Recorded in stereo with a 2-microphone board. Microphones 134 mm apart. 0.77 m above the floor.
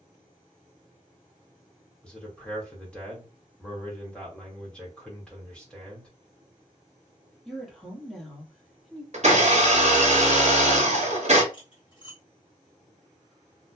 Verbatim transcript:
Was it a prayer for the dead, murmured in that language I couldn't understand? You're at home now. And you...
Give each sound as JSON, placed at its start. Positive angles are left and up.
{"t": 2.0, "sound": "a man speaking", "side_deg": 10, "distance_m": 1.4}
{"t": 7.5, "sound": "a woman speaking", "side_deg": 0, "distance_m": 1.3}
{"t": 9.1, "sound": "a blender", "side_deg": -55, "distance_m": 1.1}
{"t": 11.5, "sound": "cutlery clinking", "side_deg": 35, "distance_m": 1.9}